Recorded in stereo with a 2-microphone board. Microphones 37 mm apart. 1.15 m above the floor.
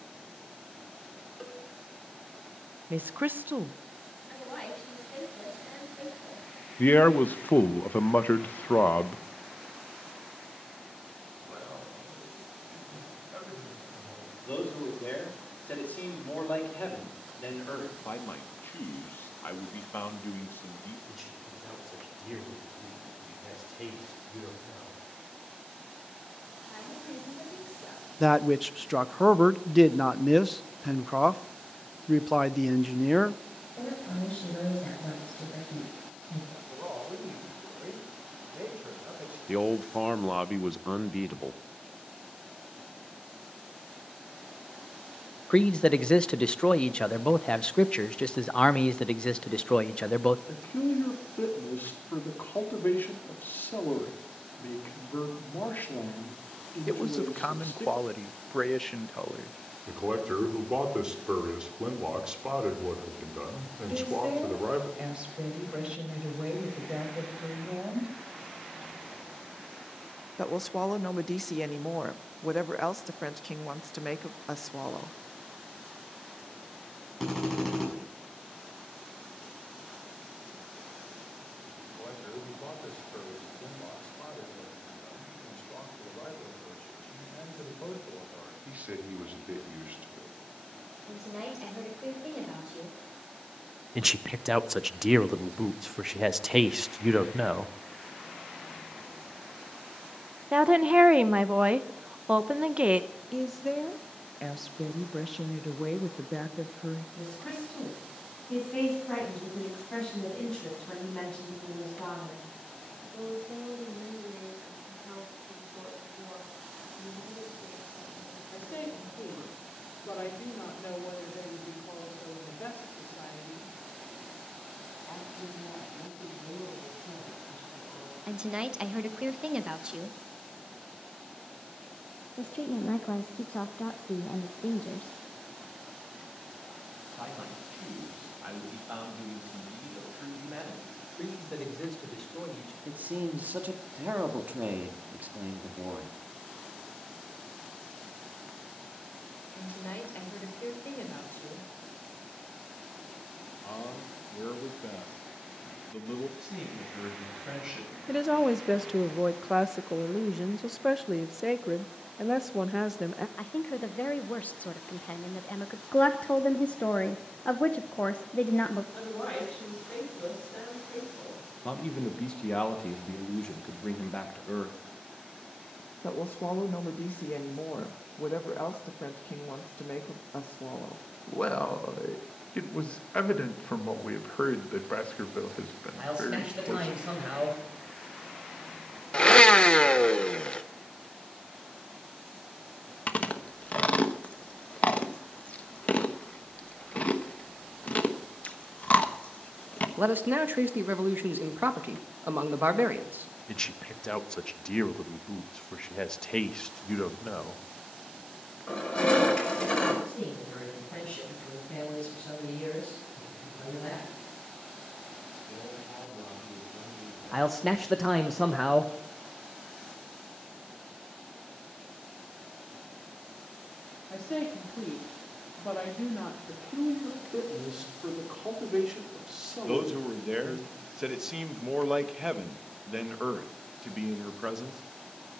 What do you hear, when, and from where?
1.4 s a cowbell: 10° left (ahead or behind), 2.5 m
2.9 s a woman speaking: 70° right (ahead or behind), 0.6 m
4.3 s a woman speaking: 10° left (ahead or behind), 7.5 m
6.8 s a man speaking: 60° left (ahead or behind), 0.8 m
11.4 s a man speaking: 15° right (ahead or behind), 9 m
14.4 s a man speaking: 50° left (ahead or behind), 5 m
18.1 s a man speaking: 85° left, 1.5 m
21.1 s a man speaking: 5° right (ahead or behind), 4.5 m
26.7 s a woman speaking: 5° left (ahead or behind), 5 m
28.2 s a man speaking: centre (ahead or behind), 0.5 m
33.8 s a woman speaking: 40° left (ahead or behind), 6 m
36.5 s a man speaking: 45° right (ahead or behind), 5.5 m
39.5 s a man speaking: 5° right (ahead or behind), 0.7 m
45.5 s a man speaking: 25° left (ahead or behind), 0.7 m
50.5 s a man speaking: 70° left (ahead or behind), 2.5 m
56.9 s a man speaking: 10° left (ahead or behind), 0.6 m
59.9 s a man speaking: 20° right (ahead or behind), 2.5 m
63.9 s a woman speaking: 25° right (ahead or behind), 5.5 m
70.4 s a woman speaking: 5° left (ahead or behind), 0.6 m
77.2 s a drill: 5° left (ahead or behind), 6.5 m
81.8 s a man speaking: 30° left (ahead or behind), 5 m
88.7 s a man speaking: 50° right (ahead or behind), 2 m
91.1 s a woman speaking: 10° right (ahead or behind), 4 m
94.0 s a man speaking: 10° right (ahead or behind), 0.6 m
100.5 s a woman speaking: 35° right (ahead or behind), 0.9 m
103.3 s a woman speaking: centre (ahead or behind), 0.8 m
107.2 s a woman speaking: 25° left (ahead or behind), 8.5 m
113.1 s a woman speaking: 40° right (ahead or behind), 9 m
118.5 s a woman speaking: 75° left (ahead or behind), 3.5 m
125.1 s a woman speaking: 40° left (ahead or behind), 8.5 m
128.3 s a woman speaking: 25° right (ahead or behind), 1.2 m
132.4 s a woman speaking: 45° left (ahead or behind), 1.0 m
137.2 s a man speaking: 40° right (ahead or behind), 8 m
141.2 s a man speaking: 10° left (ahead or behind), 3.5 m
142.8 s a man speaking: 55° right (ahead or behind), 1.6 m
149.6 s a woman speaking: 80° left, 4 m
153.6 s a man speaking: 55° left (ahead or behind), 1.3 m
156.4 s a man speaking: 15° right (ahead or behind), 8.5 m
158.1 s a woman speaking: 10° right (ahead or behind), 0.9 m
163.4 s a woman speaking: 50° left (ahead or behind), 0.9 m
165.9 s a woman speaking: 40° left (ahead or behind), 0.9 m
168.9 s a woman speaking: 35° left (ahead or behind), 9.5 m
171.7 s a man speaking: 30° left (ahead or behind), 1.3 m
176.0 s a woman speaking: 65° left (ahead or behind), 1.1 m
181.3 s a man speaking: 35° left (ahead or behind), 1.6 m
186.0 s a man speaking: 30° right (ahead or behind), 6.5 m
189.1 s a blender: 30° left (ahead or behind), 0.7 m
193.1 s chewing: 45° left (ahead or behind), 1.2 m
200.0 s a man speaking: 70° right (ahead or behind), 1.4 m
203.5 s a man speaking: 20° left (ahead or behind), 0.9 m
208.7 s crushing: 30° left (ahead or behind), 5.5 m
210.0 s a man speaking: 25° left (ahead or behind), 9.5 m
215.5 s a man speaking: 40° left (ahead or behind), 8.5 m
217.3 s a man speaking: centre (ahead or behind), 1.0 m
224.1 s a woman speaking: 25° left (ahead or behind), 2.5 m
226.5 s a man speaking: 15° right (ahead or behind), 3.5 m
229.7 s a man speaking: 15° right (ahead or behind), 1.3 m